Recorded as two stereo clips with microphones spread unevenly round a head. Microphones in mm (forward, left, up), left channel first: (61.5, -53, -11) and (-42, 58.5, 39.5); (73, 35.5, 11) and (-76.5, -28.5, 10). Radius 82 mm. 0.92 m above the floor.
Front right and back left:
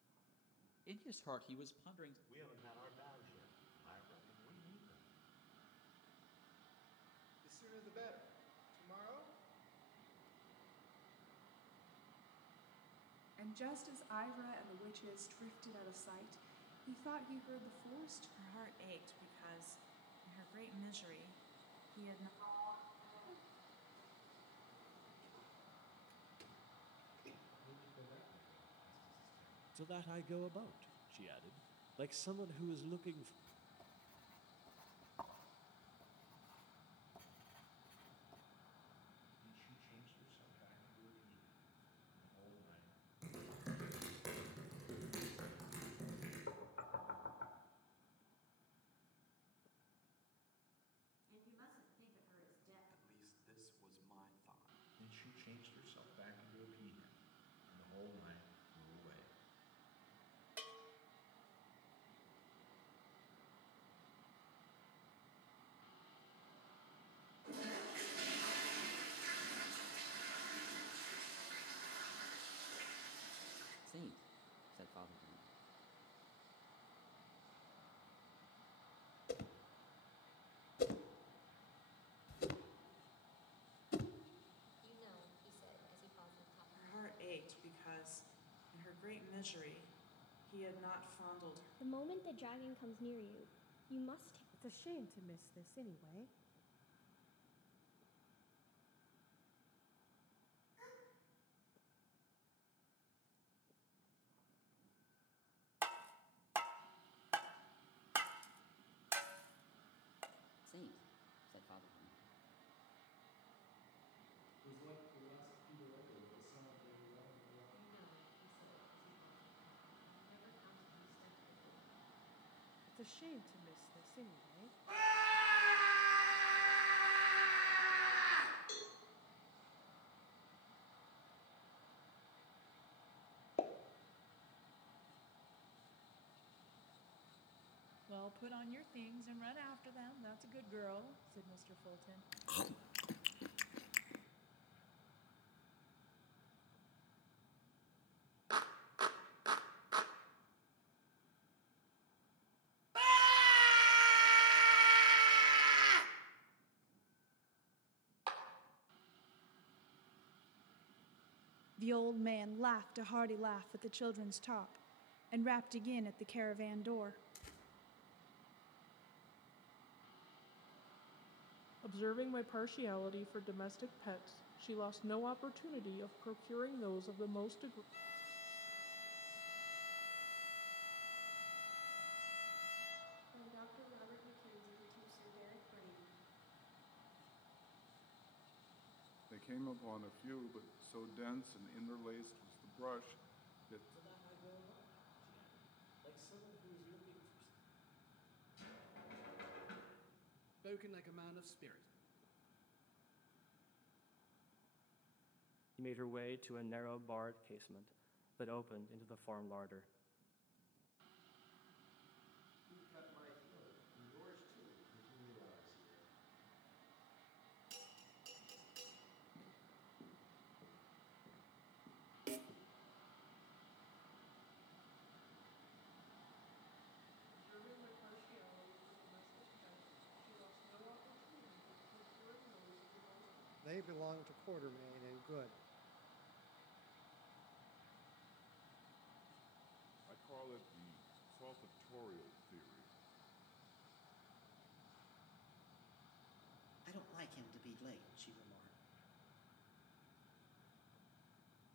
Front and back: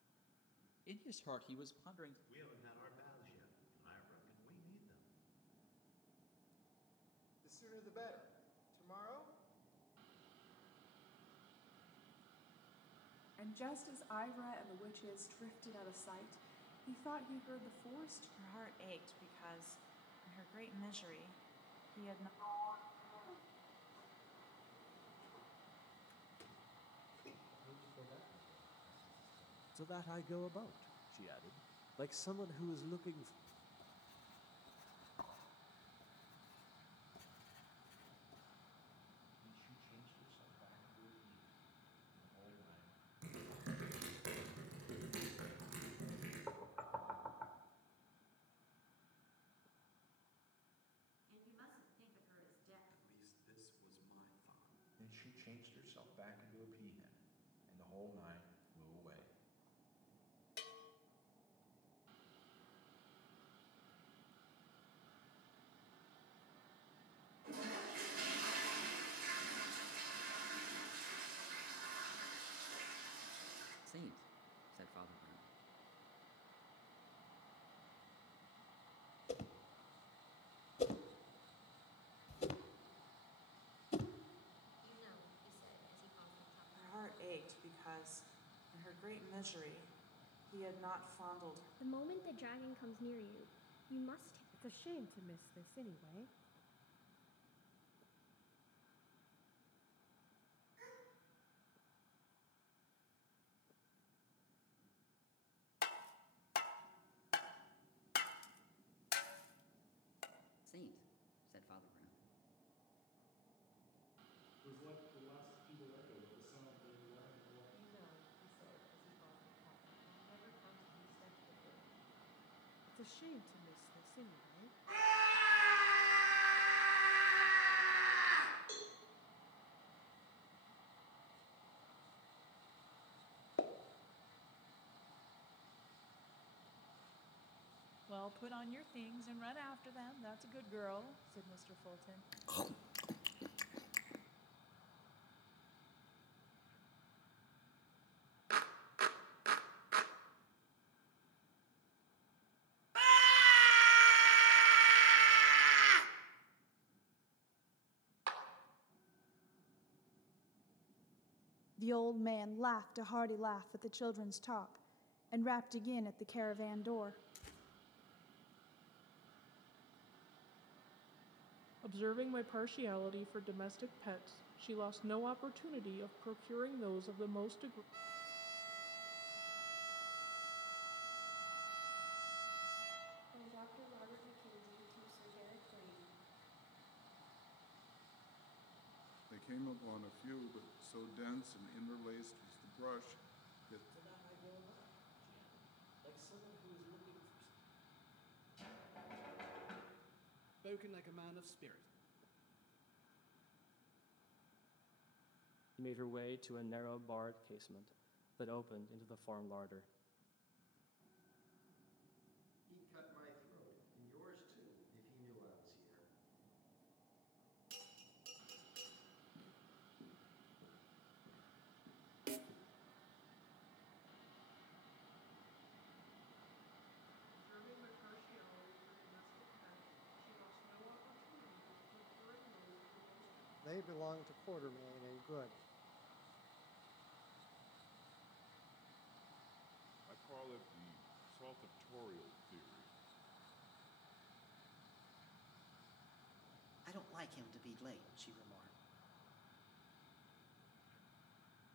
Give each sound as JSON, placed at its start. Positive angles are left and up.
{"t": 0.9, "sound": "a man speaking", "azimuth_deg": 40, "distance_m": 0.8}
{"t": 2.3, "sound": "a man speaking", "azimuth_deg": 25, "distance_m": 4.0}
{"t": 7.4, "sound": "a woman speaking", "azimuth_deg": 95, "distance_m": 3.5}
{"t": 13.4, "sound": "a woman speaking", "azimuth_deg": 100, "distance_m": 2.5}
{"t": 18.4, "sound": "a woman speaking", "azimuth_deg": 110, "distance_m": 1.7}
{"t": 22.4, "sound": "a sliding door", "azimuth_deg": 100, "distance_m": 2.5}
{"t": 27.5, "sound": "a man speaking", "azimuth_deg": -80, "distance_m": 3.5}
{"t": 29.8, "sound": "a man speaking", "azimuth_deg": 85, "distance_m": 0.6}
{"t": 33.5, "sound": "writing", "azimuth_deg": 45, "distance_m": 3.0}
{"t": 39.4, "sound": "a man speaking", "azimuth_deg": -95, "distance_m": 6.5}
{"t": 43.2, "sound": "typing on a keyboard", "azimuth_deg": -140, "distance_m": 10.0}
{"t": 46.5, "sound": "knocking", "azimuth_deg": -65, "distance_m": 3.0}
{"t": 51.3, "sound": "a woman speaking", "azimuth_deg": -160, "distance_m": 9.0}
{"t": 52.9, "sound": "a man speaking", "azimuth_deg": 45, "distance_m": 5.0}
{"t": 55.0, "sound": "a man speaking", "azimuth_deg": 130, "distance_m": 4.5}
{"t": 60.6, "sound": "a bell", "azimuth_deg": 55, "distance_m": 1.9}
{"t": 67.4, "sound": "a toilet flushing", "azimuth_deg": 170, "distance_m": 4.0}
{"t": 73.9, "sound": "a man speaking", "azimuth_deg": -160, "distance_m": 1.0}
{"t": 79.3, "sound": "a whoosh", "azimuth_deg": -15, "distance_m": 0.9}
{"t": 84.8, "sound": "a woman speaking", "azimuth_deg": 15, "distance_m": 4.5}
{"t": 86.8, "sound": "a woman speaking", "azimuth_deg": -80, "distance_m": 2.5}
{"t": 91.8, "sound": "a woman speaking", "azimuth_deg": -5, "distance_m": 0.6}
{"t": 94.5, "sound": "a woman speaking", "azimuth_deg": -45, "distance_m": 0.7}
{"t": 100.8, "sound": "a gasp", "azimuth_deg": -125, "distance_m": 6.0}
{"t": 105.8, "sound": "tapping", "azimuth_deg": 60, "distance_m": 1.3}
{"t": 110.7, "sound": "a man speaking", "azimuth_deg": -5, "distance_m": 1.9}
{"t": 114.6, "sound": "a man speaking", "azimuth_deg": -60, "distance_m": 8.0}
{"t": 117.7, "sound": "a woman speaking", "azimuth_deg": -55, "distance_m": 3.5}
{"t": 122.9, "sound": "a woman speaking", "azimuth_deg": 40, "distance_m": 1.3}
{"t": 124.9, "sound": "a scream", "azimuth_deg": -165, "distance_m": 8.0}
{"t": 128.7, "sound": "a cowbell", "azimuth_deg": -80, "distance_m": 5.0}
{"t": 133.6, "sound": "a pop", "azimuth_deg": 5, "distance_m": 1.0}
{"t": 138.1, "sound": "a woman speaking", "azimuth_deg": 115, "distance_m": 1.0}
{"t": 142.3, "sound": "chewing", "azimuth_deg": -45, "distance_m": 0.5}
{"t": 148.5, "sound": "a clap", "azimuth_deg": -155, "distance_m": 1.0}
{"t": 152.9, "sound": "a scream", "azimuth_deg": -160, "distance_m": 1.8}
{"t": 158.3, "sound": "a clap", "azimuth_deg": -165, "distance_m": 3.0}
{"t": 161.8, "sound": "a woman speaking", "azimuth_deg": 90, "distance_m": 0.5}
{"t": 167.3, "sound": "tearing paper", "azimuth_deg": -20, "distance_m": 2.5}
{"t": 171.8, "sound": "a woman speaking", "azimuth_deg": -95, "distance_m": 0.7}
{"t": 177.9, "sound": "a violin", "azimuth_deg": -90, "distance_m": 2.5}
{"t": 183.3, "sound": "a woman speaking", "azimuth_deg": 155, "distance_m": 5.0}
{"t": 189.3, "sound": "a man speaking", "azimuth_deg": 25, "distance_m": 1.2}
{"t": 193.9, "sound": "a man speaking", "azimuth_deg": -100, "distance_m": 4.5}
{"t": 198.6, "sound": "knocking", "azimuth_deg": -65, "distance_m": 5.0}
{"t": 200.6, "sound": "a man speaking", "azimuth_deg": 170, "distance_m": 0.8}
{"t": 205.8, "sound": "a man speaking", "azimuth_deg": -20, "distance_m": 0.6}
{"t": 212.7, "sound": "a man speaking", "azimuth_deg": -155, "distance_m": 7.0}
{"t": 217.7, "sound": "a bell", "azimuth_deg": 165, "distance_m": 9.0}
{"t": 219.3, "sound": "footsteps", "azimuth_deg": -150, "distance_m": 7.0}
{"t": 222.3, "sound": "a snare drum", "azimuth_deg": 165, "distance_m": 1.2}
{"t": 227.3, "sound": "a woman speaking", "azimuth_deg": -175, "distance_m": 6.5}
{"t": 233.6, "sound": "a man speaking", "azimuth_deg": 90, "distance_m": 0.6}
{"t": 240.1, "sound": "a man speaking", "azimuth_deg": -70, "distance_m": 0.9}
{"t": 246.8, "sound": "a man speaking", "azimuth_deg": -65, "distance_m": 2.0}